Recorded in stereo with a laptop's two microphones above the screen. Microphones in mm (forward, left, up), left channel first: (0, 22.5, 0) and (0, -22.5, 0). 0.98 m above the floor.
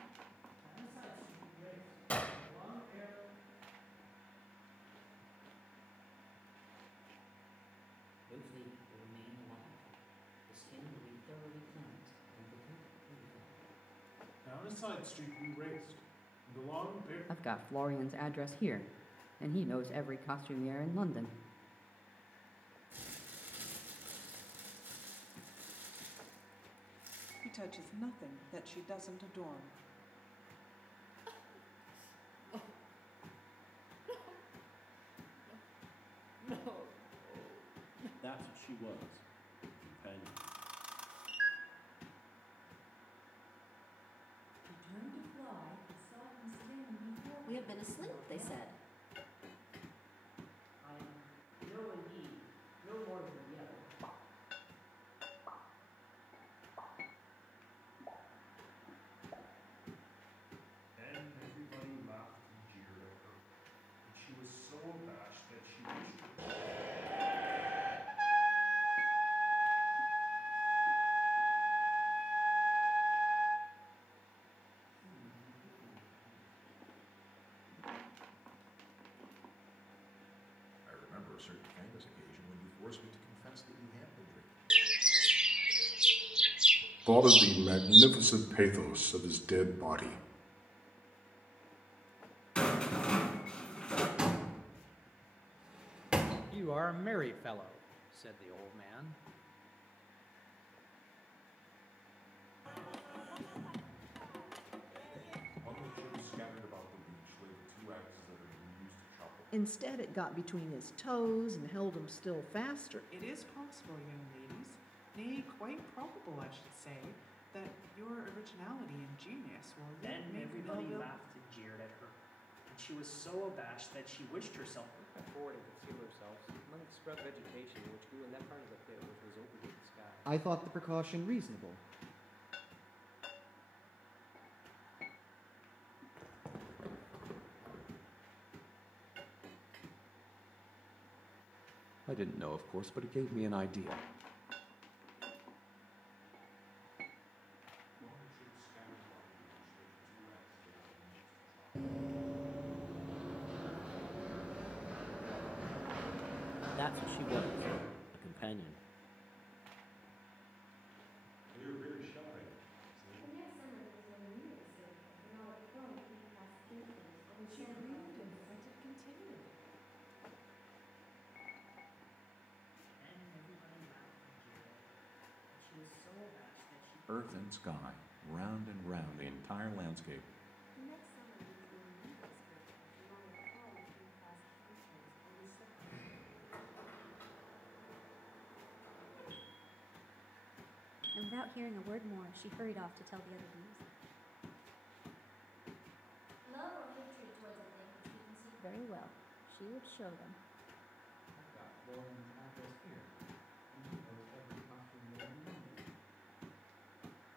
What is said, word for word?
Both need to remain alive. The skin will be thoroughly cleansed and become purified. Down a side street we raced, and along there. I've got Florian's address here, and he knows every costumier in London. He touches nothing that she doesn't adorn. No. No. That's what she was. Companion. He turned to fly and saw him standing before him. We have been asleep, they said. I am no indeed, no more than the other. Then everybody laughed and jeered at her, and she was so abashed that she wished her. A certain famous occasion when you forced me to confess that you had been drinking. Thought of the magnificent pathos of his dead body. You are a merry fellow, said the old man. Scattered about the beach lay the two axes that had been used to chop up. Instead, it got between his toes and held him still faster. It is possible, young ladies, nay, quite probable, I should say, that your originality and genius will then everybody will... laughed and jeered at her, and she was so abashed that she wished herself forward and conceal herself among the scrub vegetation which grew in that part of the pit which was open to the sky. I thought the precaution reasonable. I didn't know, of course, but it gave me an idea. That's what she was, a companion. You're very shy. She breathed in front of continually. Earth and sky, round and round the entire landscape. And without hearing a word more, she hurried off to tell the other bees. Love or hatred towards a thing is conceived very well. She would show them. I've got Florian's address here.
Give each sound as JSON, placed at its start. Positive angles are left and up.
{"t": 0.6, "sound": "a man speaking", "side_deg": -75, "distance_m": 8.0}
{"t": 2.1, "sound": "a gunshot", "side_deg": 35, "distance_m": 0.8}
{"t": 8.3, "sound": "a man speaking", "side_deg": -25, "distance_m": 3.5}
{"t": 14.4, "sound": "a man speaking", "side_deg": 35, "distance_m": 2.5}
{"t": 17.3, "sound": "a man speaking", "side_deg": 35, "distance_m": 0.9}
{"t": 22.9, "sound": "crumpling", "side_deg": -60, "distance_m": 2.5}
{"t": 27.4, "sound": "a woman speaking", "side_deg": 15, "distance_m": 1.8}
{"t": 31.3, "sound": "crying", "side_deg": -45, "distance_m": 1.2}
{"t": 38.2, "sound": "a man speaking", "side_deg": 70, "distance_m": 1.8}
{"t": 40.3, "sound": "a camera shutter", "side_deg": -30, "distance_m": 1.2}
{"t": 44.6, "sound": "a woman speaking", "side_deg": -70, "distance_m": 4.5}
{"t": 47.5, "sound": "a woman speaking", "side_deg": 60, "distance_m": 1.7}
{"t": 50.8, "sound": "a man speaking", "side_deg": -25, "distance_m": 3.5}
{"t": 54.0, "sound": "a pop", "side_deg": 50, "distance_m": 4.5}
{"t": 61.0, "sound": "a man speaking", "side_deg": -60, "distance_m": 6.0}
{"t": 66.4, "sound": "a shout", "side_deg": -75, "distance_m": 3.5}
{"t": 68.1, "sound": "a trumpet", "side_deg": -25, "distance_m": 1.3}
{"t": 74.9, "sound": "a man speaking", "side_deg": -20, "distance_m": 7.0}
{"t": 80.9, "sound": "a man speaking", "side_deg": 5, "distance_m": 4.5}
{"t": 84.7, "sound": "a bird", "side_deg": -20, "distance_m": 0.7}
{"t": 87.1, "sound": "a man speaking", "side_deg": -45, "distance_m": 1.6}
{"t": 92.5, "sound": "a rattle", "side_deg": 25, "distance_m": 2.0}
{"t": 94.2, "sound": "a door slam", "side_deg": -25, "distance_m": 2.5}
{"t": 96.5, "sound": "a man speaking", "side_deg": 0, "distance_m": 0.6}
{"t": 102.7, "sound": "singing", "side_deg": -5, "distance_m": 0.5}
{"t": 105.6, "sound": "a man speaking", "side_deg": -55, "distance_m": 5.0}
{"t": 109.5, "sound": "a woman speaking", "side_deg": 25, "distance_m": 0.7}
{"t": 113.1, "sound": "a woman speaking", "side_deg": 5, "distance_m": 2.5}
{"t": 120.0, "sound": "a man speaking", "side_deg": 30, "distance_m": 2.0}
{"t": 125.0, "sound": "a man speaking", "side_deg": -55, "distance_m": 1.2}
{"t": 130.2, "sound": "a man speaking", "side_deg": -40, "distance_m": 0.7}
{"t": 136.2, "sound": "footsteps", "side_deg": -25, "distance_m": 2.0}
{"t": 142.1, "sound": "a man speaking", "side_deg": -25, "distance_m": 0.7}
{"t": 148.0, "sound": "a man speaking", "side_deg": -20, "distance_m": 6.0}
{"t": 151.8, "sound": "running footsteps", "side_deg": -15, "distance_m": 1.3}
{"t": 156.8, "sound": "a man speaking", "side_deg": 50, "distance_m": 0.5}
{"t": 161.5, "sound": "a man speaking", "side_deg": -20, "distance_m": 6.5}
{"t": 163.2, "sound": "a woman speaking", "side_deg": -40, "distance_m": 4.0}
{"t": 167.5, "sound": "a woman speaking", "side_deg": 0, "distance_m": 7.5}
{"t": 173.0, "sound": "a man speaking", "side_deg": 40, "distance_m": 7.5}
{"t": 177.1, "sound": "a man speaking", "side_deg": -65, "distance_m": 1.1}
{"t": 180.7, "sound": "a woman speaking", "side_deg": 70, "distance_m": 8.5}
{"t": 185.8, "sound": "a sliding door", "side_deg": 65, "distance_m": 5.5}
{"t": 189.3, "sound": "a bell", "side_deg": 60, "distance_m": 2.5}
{"t": 191.1, "sound": "a woman speaking", "side_deg": -55, "distance_m": 0.7}
{"t": 196.4, "sound": "a woman speaking", "side_deg": -75, "distance_m": 5.5}
{"t": 198.6, "sound": "a woman speaking", "side_deg": 55, "distance_m": 0.9}
{"t": 201.4, "sound": "a man speaking", "side_deg": 25, "distance_m": 4.0}